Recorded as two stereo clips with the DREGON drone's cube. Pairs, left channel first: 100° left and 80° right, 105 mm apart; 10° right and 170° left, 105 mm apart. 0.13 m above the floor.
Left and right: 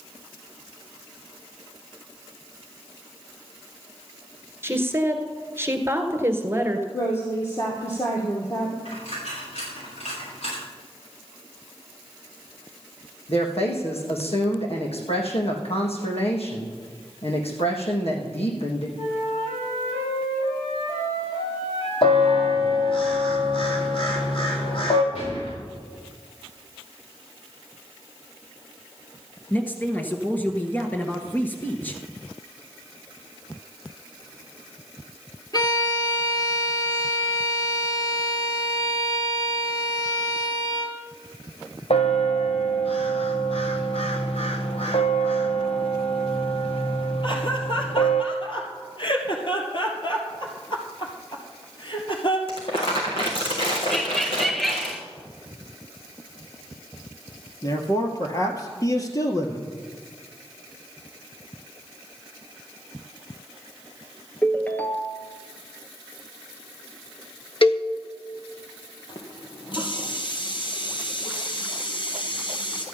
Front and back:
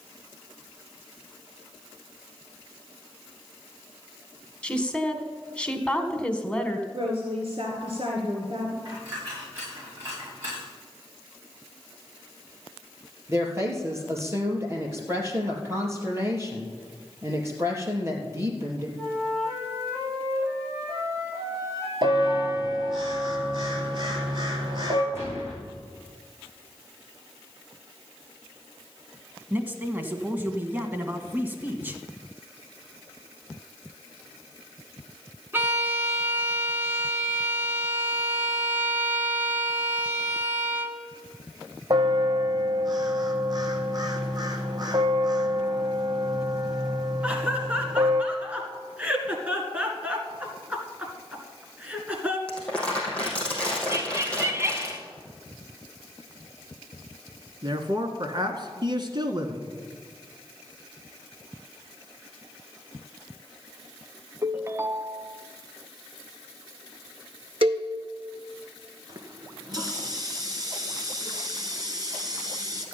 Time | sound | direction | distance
4.6 | a woman speaking | 75° right | 1.5 m
6.9 | a woman speaking | 140° left | 2.5 m
8.8 | a dropped coin | 105° left | 8 m
13.3 | a woman speaking | 110° left | 3.5 m
19.0 | a flute | 110° left | 6.5 m
22.0 | a bell | 130° left | 2.5 m
25.1 | a gunshot | 105° left | 6.5 m
29.5 | a man speaking | 135° left | 1.5 m
35.5 | a violin | 110° left | 1.5 m
41.9 | a bell | 120° left | 1.4 m
47.2 | laughter | 95° left | 1.7 m
52.5 | crumpling | 70° left | 4 m
53.9 | laughter | 170° right | 1.3 m
57.6 | a man speaking | 145° left | 1.8 m
64.4 | a ringtone | 150° left | 0.7 m
67.6 | a cowbell | 135° left | 1.6 m
69.1 | a running tap | 125° left | 1.5 m